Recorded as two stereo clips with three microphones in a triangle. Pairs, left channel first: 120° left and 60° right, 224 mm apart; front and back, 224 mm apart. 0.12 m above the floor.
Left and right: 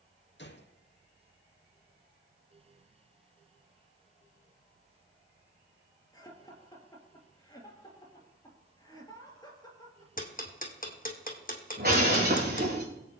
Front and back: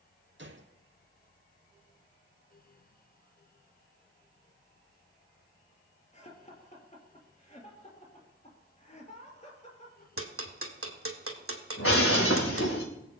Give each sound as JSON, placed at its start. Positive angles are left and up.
{"t": 0.4, "sound": "a gunshot", "azimuth_deg": 150, "distance_m": 1.0}
{"t": 6.1, "sound": "laughter", "azimuth_deg": 50, "distance_m": 2.5}
{"t": 10.2, "sound": "ticking", "azimuth_deg": 170, "distance_m": 1.8}
{"t": 11.8, "sound": "breaking glass", "azimuth_deg": -15, "distance_m": 5.0}